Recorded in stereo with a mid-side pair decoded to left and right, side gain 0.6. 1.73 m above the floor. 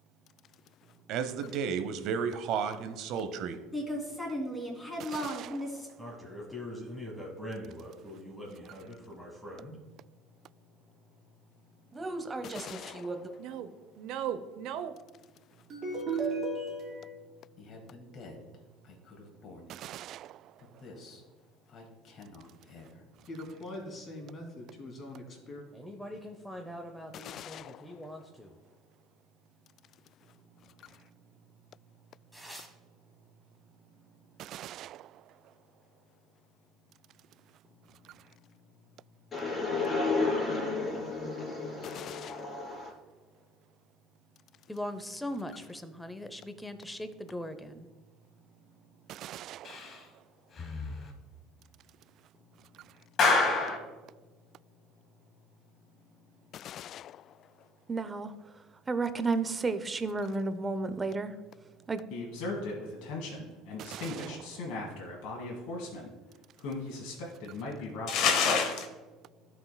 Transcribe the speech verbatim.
As the day was very hot and sultry, they go suddenly and headlong from this... Doctor, if there is any of that brandy left, will you let me have it for my friend? Those are just a few of the... No, no, no! He had been dead, I could have borne it. But this, I cannot bear. He'd applied the same method to his own experiment. Anybody can find out about these things if he wants to. She longed so much for some honey that she began to shake the door again. Now, I reckon I'm safe, she murmured a moment later. I he observed it with attention and distinguished soon after a body of horsemen, whom he suspected might be robbers.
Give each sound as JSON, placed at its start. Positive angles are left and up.
{"t": 1.1, "sound": "a man speaking", "azimuth_deg": -60, "distance_m": 0.7}
{"t": 3.7, "sound": "a woman speaking", "azimuth_deg": 10, "distance_m": 3.0}
{"t": 6.0, "sound": "a man speaking", "azimuth_deg": 10, "distance_m": 2.0}
{"t": 11.9, "sound": "a woman speaking", "azimuth_deg": -20, "distance_m": 0.9}
{"t": 13.4, "sound": "a woman speaking", "azimuth_deg": -65, "distance_m": 0.6}
{"t": 15.7, "sound": "a ringtone", "azimuth_deg": -40, "distance_m": 2.5}
{"t": 17.6, "sound": "a man speaking", "azimuth_deg": 50, "distance_m": 1.6}
{"t": 23.3, "sound": "a man speaking", "azimuth_deg": 40, "distance_m": 2.5}
{"t": 25.7, "sound": "a man speaking", "azimuth_deg": 5, "distance_m": 0.7}
{"t": 32.3, "sound": "tearing paper", "azimuth_deg": 0, "distance_m": 1.3}
{"t": 39.3, "sound": "a whoosh", "azimuth_deg": 30, "distance_m": 3.0}
{"t": 44.7, "sound": "a woman speaking", "azimuth_deg": 10, "distance_m": 0.6}
{"t": 49.6, "sound": "breathing", "azimuth_deg": 45, "distance_m": 1.0}
{"t": 53.2, "sound": "a clap", "azimuth_deg": 45, "distance_m": 1.7}
{"t": 57.9, "sound": "a woman speaking", "azimuth_deg": -20, "distance_m": 0.6}
{"t": 62.1, "sound": "a man speaking", "azimuth_deg": 70, "distance_m": 1.4}
{"t": 68.1, "sound": "crumpling", "azimuth_deg": 65, "distance_m": 0.9}